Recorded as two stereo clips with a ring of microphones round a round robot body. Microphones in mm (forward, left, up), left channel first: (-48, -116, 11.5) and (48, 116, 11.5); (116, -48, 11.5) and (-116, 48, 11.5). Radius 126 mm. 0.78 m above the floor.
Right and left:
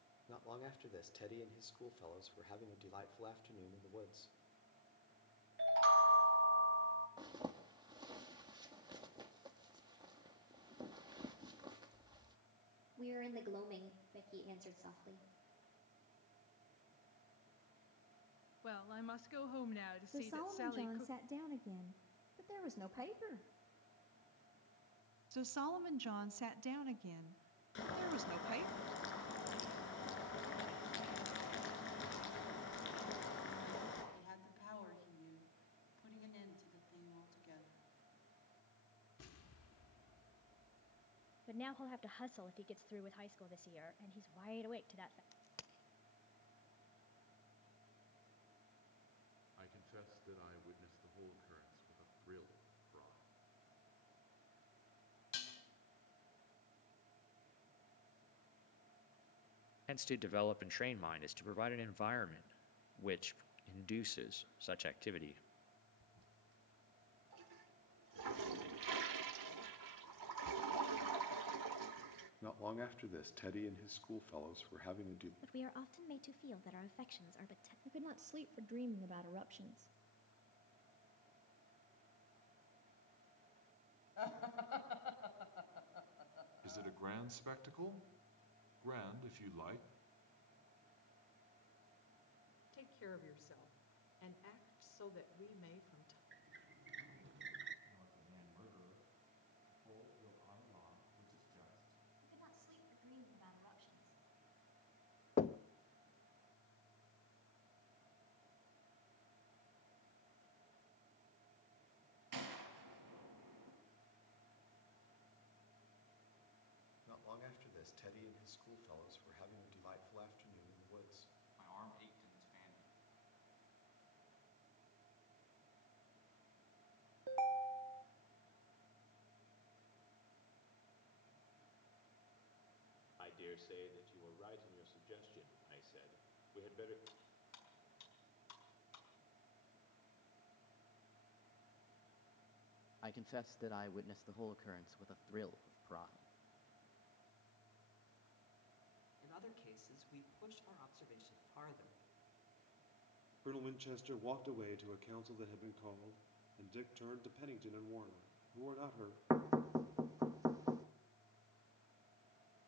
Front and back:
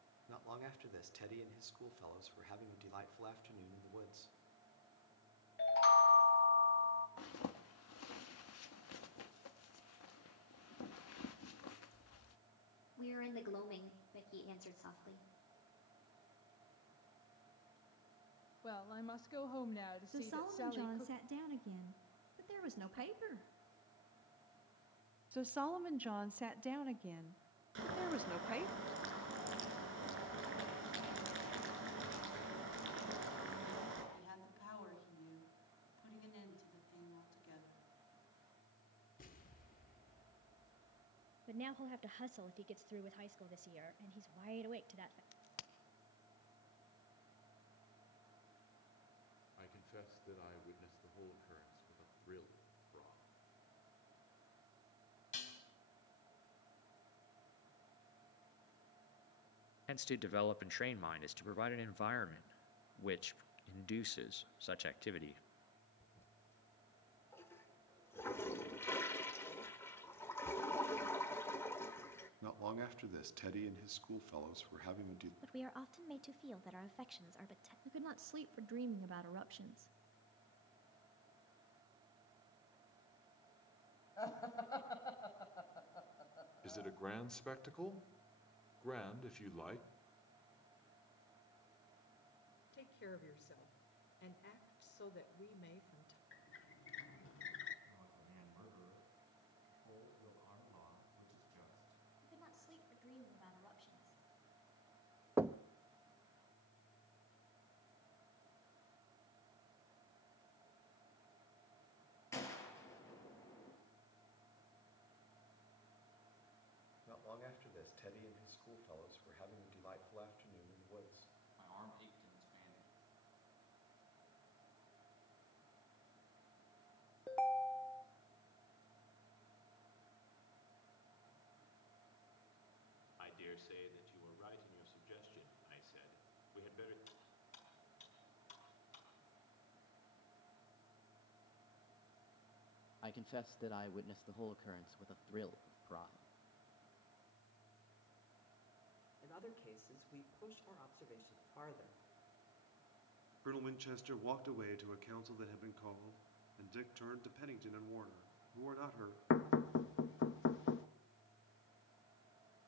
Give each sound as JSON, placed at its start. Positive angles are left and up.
{"t": 0.3, "sound": "a man speaking", "azimuth_deg": 175, "distance_m": 1.9}
{"t": 5.6, "sound": "a chime", "azimuth_deg": 25, "distance_m": 0.9}
{"t": 7.2, "sound": "a zipper", "azimuth_deg": -5, "distance_m": 1.2}
{"t": 13.0, "sound": "a woman speaking", "azimuth_deg": 10, "distance_m": 2.0}
{"t": 18.6, "sound": "a woman speaking", "azimuth_deg": -95, "distance_m": 1.0}
{"t": 20.1, "sound": "a woman speaking", "azimuth_deg": 140, "distance_m": 1.0}
{"t": 25.3, "sound": "a woman speaking", "azimuth_deg": 75, "distance_m": 0.9}
{"t": 27.8, "sound": "boiling", "azimuth_deg": -160, "distance_m": 6.5}
{"t": 34.1, "sound": "a woman speaking", "azimuth_deg": -70, "distance_m": 4.5}
{"t": 39.2, "sound": "an explosion", "azimuth_deg": -80, "distance_m": 1.4}
{"t": 41.5, "sound": "a woman speaking", "azimuth_deg": 165, "distance_m": 0.7}
{"t": 45.3, "sound": "a crack", "azimuth_deg": -35, "distance_m": 0.8}
{"t": 49.6, "sound": "a man speaking", "azimuth_deg": 30, "distance_m": 2.5}
{"t": 55.3, "sound": "dishes clattering", "azimuth_deg": -85, "distance_m": 4.0}
{"t": 59.9, "sound": "a man speaking", "azimuth_deg": -60, "distance_m": 0.6}
{"t": 66.0, "sound": "a toilet flushing", "azimuth_deg": 60, "distance_m": 1.3}
{"t": 72.4, "sound": "a man speaking", "azimuth_deg": 165, "distance_m": 1.3}
{"t": 75.4, "sound": "a woman speaking", "azimuth_deg": -115, "distance_m": 0.9}
{"t": 77.8, "sound": "a woman speaking", "azimuth_deg": 125, "distance_m": 0.8}
{"t": 84.2, "sound": "laughter", "azimuth_deg": -100, "distance_m": 4.5}
{"t": 86.6, "sound": "a man speaking", "azimuth_deg": 65, "distance_m": 1.8}
{"t": 92.7, "sound": "a woman speaking", "azimuth_deg": -75, "distance_m": 2.5}
{"t": 96.3, "sound": "a squeak", "azimuth_deg": 20, "distance_m": 1.3}
{"t": 97.8, "sound": "a man speaking", "azimuth_deg": 145, "distance_m": 5.5}
{"t": 102.2, "sound": "a woman speaking", "azimuth_deg": 65, "distance_m": 7.0}
{"t": 105.4, "sound": "knocking", "azimuth_deg": -130, "distance_m": 0.6}
{"t": 112.3, "sound": "a gunshot", "azimuth_deg": 55, "distance_m": 5.0}
{"t": 117.1, "sound": "a man speaking", "azimuth_deg": -105, "distance_m": 3.5}
{"t": 121.6, "sound": "a man speaking", "azimuth_deg": -130, "distance_m": 7.5}
{"t": 127.3, "sound": "a ringtone", "azimuth_deg": 65, "distance_m": 0.8}
{"t": 133.2, "sound": "a man speaking", "azimuth_deg": -40, "distance_m": 3.0}
{"t": 137.1, "sound": "cutlery clinking", "azimuth_deg": -85, "distance_m": 5.0}
{"t": 143.0, "sound": "a man speaking", "azimuth_deg": -60, "distance_m": 0.6}
{"t": 149.2, "sound": "a man speaking", "azimuth_deg": -105, "distance_m": 3.0}
{"t": 153.4, "sound": "a man speaking", "azimuth_deg": 135, "distance_m": 1.8}
{"t": 159.3, "sound": "knocking", "azimuth_deg": -5, "distance_m": 0.7}